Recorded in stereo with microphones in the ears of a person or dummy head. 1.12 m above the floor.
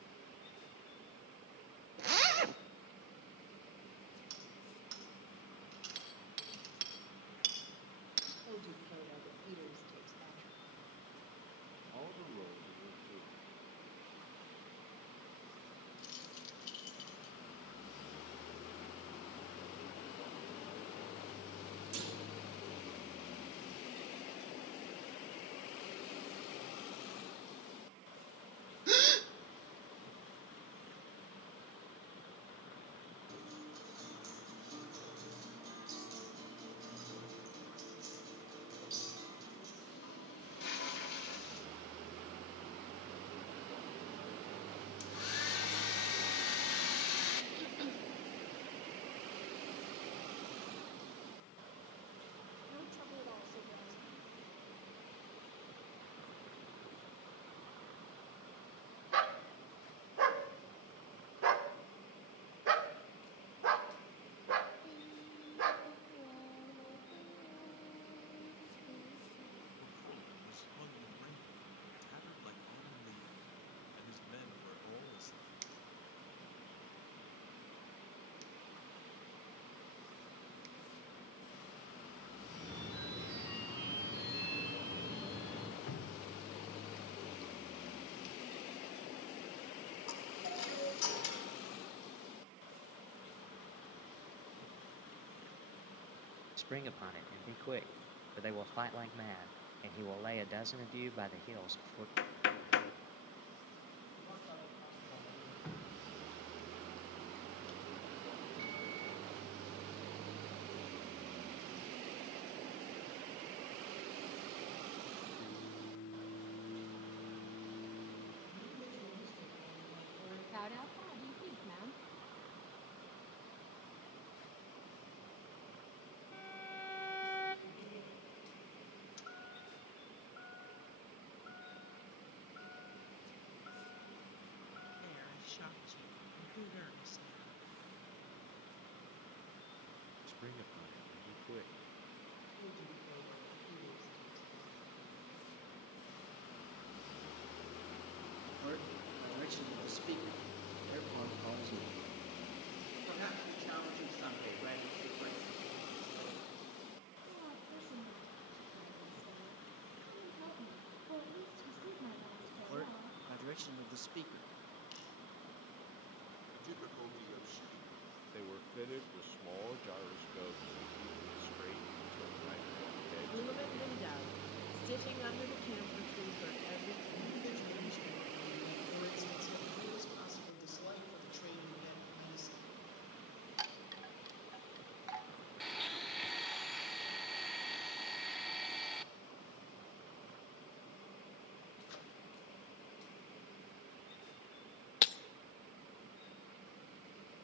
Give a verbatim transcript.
Spring upon it, and be quick, for they will fight like mad, and he will lay a dozen of you by the heels before. Individuals take only one word. About how far do you think, ma'am? There, I shocked you. I'm too nervous now. Spring upon it, and be quick. Told you, Frodo, that Peters takes Patrick. Alert by directions of the speaker. Aragorn calling his name. Perhaps we'll challenge him someday, granting us the graces to be his slave. Ah, Percinet, she kindly spare. Come and help me, or at least receive my last farewell. Alert by direction of the speaker. Difficulty of shooting them. They were fitted with small gyroscopes to keep them straight until the magnetic heads Lumen in doubt. Sitting under the camphor tree heard everything. The individual newspaper owner might, for instance, have the greatest possible dislike for the trade in patent medicine.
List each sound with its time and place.
2.0 s a zipper: 45° right (ahead or behind), 0.6 m
4.3 s cutlery clinking: 65° right (ahead or behind), 5 m
6.0 s hammering: 60° right (ahead or behind), 4 m
8.3 s a woman speaking: 40° right (ahead or behind), 2.5 m
11.9 s a man speaking: 35° right (ahead or behind), 1.4 m
16.0 s keys jangling: 45° left (ahead or behind), 1.1 m
21.9 s a clunk: 70° right (ahead or behind), 4 m
28.9 s a gasp: 50° right (ahead or behind), 0.6 m
33.3 s a guitar: 25° right (ahead or behind), 6.5 m
39.8 s a toilet flushing: 55° left (ahead or behind), 2.5 m
45.0 s a hair dryer: 85° left, 2 m
47.5 s throat clearing: 60° right (ahead or behind), 1.0 m
52.7 s a woman speaking: 65° right (ahead or behind), 3.5 m
59.1 s a dog barking: 70° right (ahead or behind), 1.4 m
64.8 s singing: 20° left (ahead or behind), 0.9 m
69.8 s a man speaking: 75° left (ahead or behind), 1.1 m
75.6 s a finger snap: 65° right (ahead or behind), 1.0 m
82.4 s a phone ringing: 25° right (ahead or behind), 9.5 m
85.9 s dripping: 60° left (ahead or behind), 0.7 m
90.1 s a chime: 80° left, 4.5 m
96.6 s a man speaking: 20° right (ahead or behind), 0.6 m
102.2 s knocking: 55° left (ahead or behind), 0.5 m
104.2 s a man speaking: 20° left (ahead or behind), 7.5 m
105.6 s dripping: 5° left (ahead or behind), 0.5 m
108.6 s a microwave: 30° right (ahead or behind), 1.0 m
115.4 s singing: 50° left (ahead or behind), 1.2 m
118.4 s a man speaking: 20° right (ahead or behind), 8 m
120.5 s a woman speaking: centre (ahead or behind), 1.0 m
126.3 s a violin: 15° left (ahead or behind), 1.1 m
127.7 s laughter: 75° left (ahead or behind), 8.5 m
129.2 s a chime: 85° left, 2 m
135.0 s a woman speaking: 60° left (ahead or behind), 1.4 m
140.3 s a man speaking: 55° right (ahead or behind), 0.6 m
142.4 s a woman speaking: 55° left (ahead or behind), 3 m
148.5 s a man speaking: 70° right (ahead or behind), 2.5 m
153.1 s a woman speaking: 85° right, 3 m
157.2 s a woman speaking: 75° right (ahead or behind), 2.5 m
162.6 s a man speaking: 90° right, 0.9 m
164.9 s dripping: 45° left (ahead or behind), 7 m
166.5 s a man speaking: 70° right (ahead or behind), 3 m
168.3 s a man speaking: 5° right (ahead or behind), 0.6 m
173.3 s a woman speaking: 10° left (ahead or behind), 1.0 m
177.1 s a man speaking: 65° left (ahead or behind), 4.5 m
183.6 s a chime: 15° right (ahead or behind), 0.8 m
185.6 s a blender: centre (ahead or behind), 0.9 m
191.9 s a microwave: 70° left (ahead or behind), 1.4 m
195.0 s breaking glass: 40° left (ahead or behind), 0.6 m